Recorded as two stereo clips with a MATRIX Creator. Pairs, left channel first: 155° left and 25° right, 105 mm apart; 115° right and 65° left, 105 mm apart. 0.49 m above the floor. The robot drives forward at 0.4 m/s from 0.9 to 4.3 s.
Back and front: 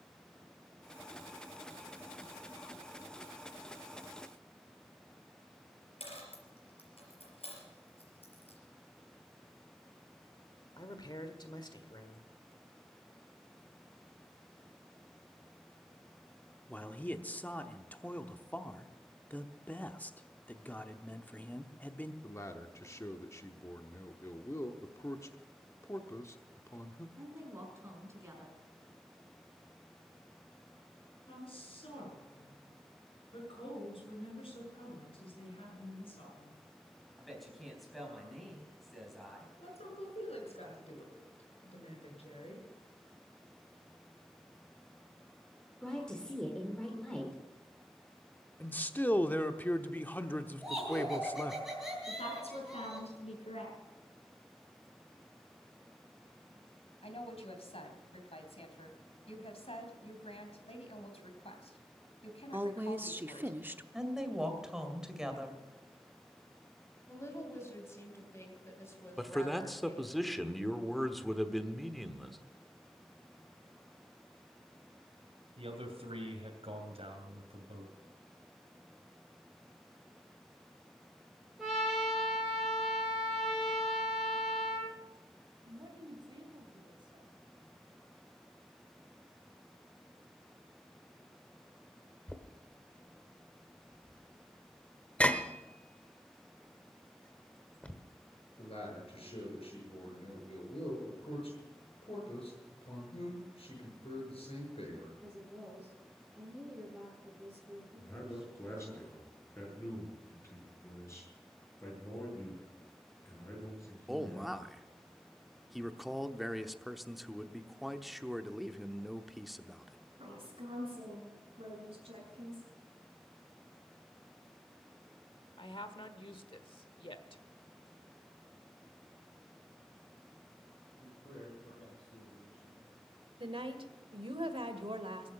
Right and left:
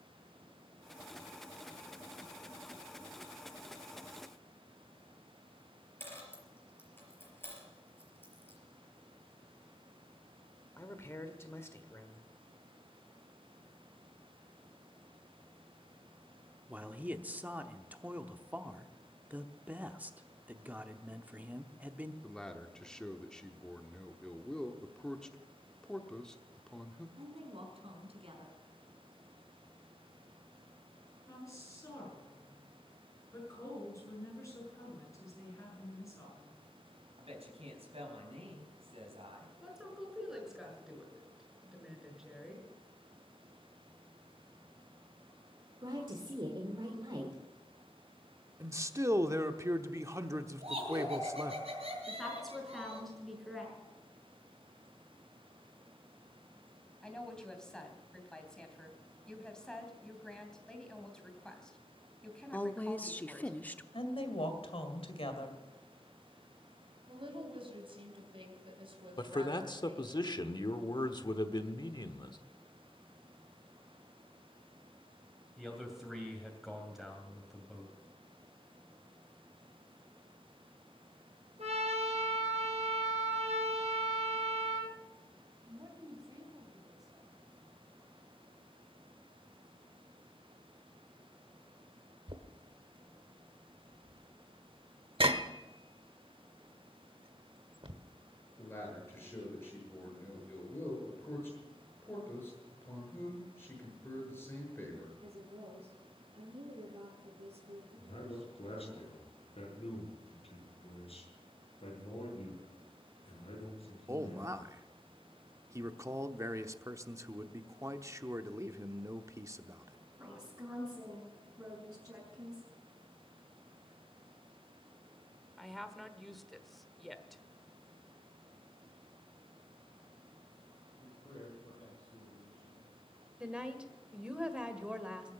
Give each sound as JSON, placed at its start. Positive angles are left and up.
{"t": 6.0, "sound": "a dropped coin", "azimuth_deg": 180, "distance_m": 4.5}
{"t": 10.8, "sound": "a man speaking", "azimuth_deg": -170, "distance_m": 1.6}
{"t": 16.7, "sound": "a man speaking", "azimuth_deg": 110, "distance_m": 0.9}
{"t": 22.2, "sound": "a man speaking", "azimuth_deg": 170, "distance_m": 1.0}
{"t": 27.2, "sound": "a woman speaking", "azimuth_deg": 40, "distance_m": 4.5}
{"t": 31.3, "sound": "a woman speaking", "azimuth_deg": -175, "distance_m": 7.5}
{"t": 37.2, "sound": "a man speaking", "azimuth_deg": 70, "distance_m": 4.0}
{"t": 39.6, "sound": "a woman speaking", "azimuth_deg": 155, "distance_m": 5.5}
{"t": 45.8, "sound": "a woman speaking", "azimuth_deg": 80, "distance_m": 1.7}
{"t": 48.6, "sound": "a man speaking", "azimuth_deg": 100, "distance_m": 0.9}
{"t": 50.6, "sound": "laughter", "azimuth_deg": 65, "distance_m": 3.5}
{"t": 52.1, "sound": "a woman speaking", "azimuth_deg": 160, "distance_m": 5.0}
{"t": 57.0, "sound": "a woman speaking", "azimuth_deg": 165, "distance_m": 3.0}
{"t": 62.5, "sound": "a woman speaking", "azimuth_deg": -60, "distance_m": 0.8}
{"t": 63.9, "sound": "a woman speaking", "azimuth_deg": -105, "distance_m": 2.0}
{"t": 67.1, "sound": "a woman speaking", "azimuth_deg": 95, "distance_m": 3.5}
{"t": 69.2, "sound": "a man speaking", "azimuth_deg": -115, "distance_m": 1.1}
{"t": 75.6, "sound": "a man speaking", "azimuth_deg": -20, "distance_m": 2.5}
{"t": 81.6, "sound": "a trumpet", "azimuth_deg": 60, "distance_m": 7.0}
{"t": 85.7, "sound": "a woman speaking", "azimuth_deg": 15, "distance_m": 3.0}
{"t": 92.3, "sound": "knocking", "azimuth_deg": 85, "distance_m": 1.1}
{"t": 98.6, "sound": "a man speaking", "azimuth_deg": 180, "distance_m": 8.5}
{"t": 105.2, "sound": "a woman speaking", "azimuth_deg": 65, "distance_m": 5.5}
{"t": 108.0, "sound": "a man speaking", "azimuth_deg": -140, "distance_m": 7.5}
{"t": 114.1, "sound": "a man speaking", "azimuth_deg": 65, "distance_m": 0.8}
{"t": 120.2, "sound": "a woman speaking", "azimuth_deg": 5, "distance_m": 5.5}
{"t": 125.6, "sound": "a woman speaking", "azimuth_deg": 160, "distance_m": 1.2}
{"t": 131.0, "sound": "a man speaking", "azimuth_deg": -160, "distance_m": 9.5}
{"t": 133.4, "sound": "a woman speaking", "azimuth_deg": -10, "distance_m": 1.8}